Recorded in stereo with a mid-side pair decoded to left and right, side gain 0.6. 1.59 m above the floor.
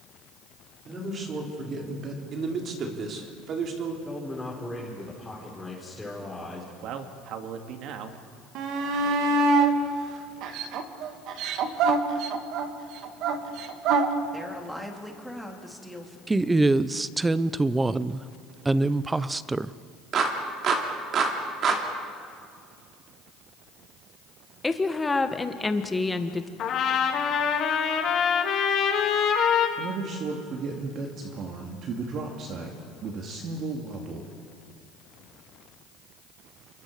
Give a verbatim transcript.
Another sword for getting bit. In the midst of this, Featherstone Feldman operated with a pocket knife sterilized. Well, how will it be now? They're a lively crowd to steal. He is ten to one, an imposter. If you have an empty and det- Another sword for getting bets upon to the drop site with a single wobble.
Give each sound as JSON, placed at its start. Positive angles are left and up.
{"t": 0.8, "sound": "a man speaking", "azimuth_deg": -35, "distance_m": 5.5}
{"t": 2.3, "sound": "a man speaking", "azimuth_deg": -50, "distance_m": 4.0}
{"t": 4.0, "sound": "a man speaking", "azimuth_deg": 10, "distance_m": 5.0}
{"t": 6.8, "sound": "a man speaking", "azimuth_deg": -65, "distance_m": 2.0}
{"t": 8.6, "sound": "a shout", "azimuth_deg": -65, "distance_m": 2.5}
{"t": 14.3, "sound": "a woman speaking", "azimuth_deg": -5, "distance_m": 3.5}
{"t": 16.3, "sound": "a woman speaking", "azimuth_deg": -15, "distance_m": 0.7}
{"t": 20.1, "sound": "a clap", "azimuth_deg": -50, "distance_m": 3.0}
{"t": 24.6, "sound": "a woman speaking", "azimuth_deg": 15, "distance_m": 1.6}
{"t": 26.6, "sound": "a trumpet", "azimuth_deg": 50, "distance_m": 2.5}
{"t": 29.8, "sound": "a man speaking", "azimuth_deg": -50, "distance_m": 2.5}